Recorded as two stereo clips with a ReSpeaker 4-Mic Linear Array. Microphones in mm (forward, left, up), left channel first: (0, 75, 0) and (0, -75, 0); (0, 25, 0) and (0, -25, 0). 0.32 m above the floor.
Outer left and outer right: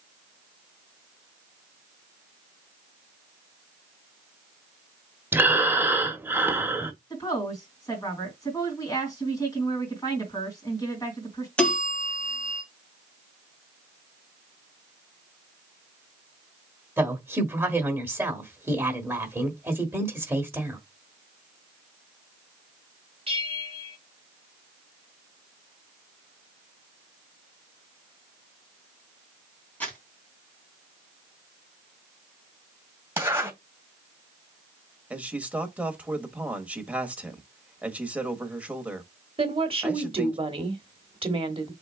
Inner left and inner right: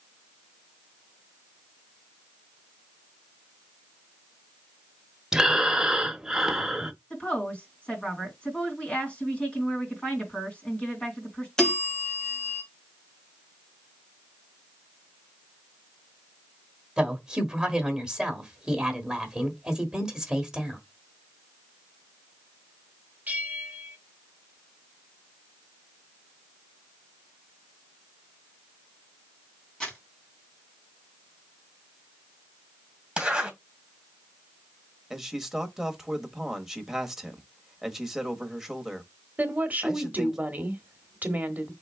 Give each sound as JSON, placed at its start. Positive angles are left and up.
{"t": 5.3, "sound": "breathing", "side_deg": -15, "distance_m": 0.6}
{"t": 7.1, "sound": "a woman speaking", "side_deg": 25, "distance_m": 3.0}
{"t": 11.6, "sound": "a bell", "side_deg": 10, "distance_m": 2.0}
{"t": 17.0, "sound": "a woman speaking", "side_deg": -15, "distance_m": 1.3}
{"t": 23.3, "sound": "a bell", "side_deg": -40, "distance_m": 0.9}
{"t": 29.8, "sound": "crumpling", "side_deg": 10, "distance_m": 3.0}
{"t": 33.2, "sound": "a zipper", "side_deg": -15, "distance_m": 2.5}
{"t": 35.1, "sound": "a man speaking", "side_deg": -10, "distance_m": 1.1}
{"t": 39.4, "sound": "a woman speaking", "side_deg": -35, "distance_m": 1.1}